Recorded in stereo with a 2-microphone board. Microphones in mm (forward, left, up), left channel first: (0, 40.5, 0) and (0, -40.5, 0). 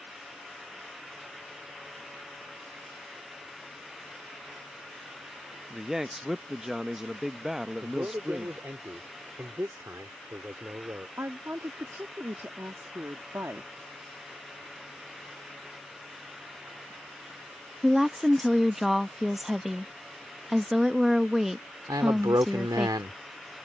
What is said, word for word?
The Yanks whipped the Johnnies in a big battle at Mill Spring. The vote again was empty, and this time there was no vote. I wanted particularly to ask your advice. Relax until your jaw feels heavy, as though it were a weight. I am a broken man. Face.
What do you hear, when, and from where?
5.7 s a man speaking: 5° right (ahead or behind)
7.8 s a man speaking: 35° right (ahead or behind)
11.2 s a woman speaking: 35° right (ahead or behind)
17.8 s a woman speaking: 5° right (ahead or behind)
21.9 s a man speaking: 60° right (ahead or behind)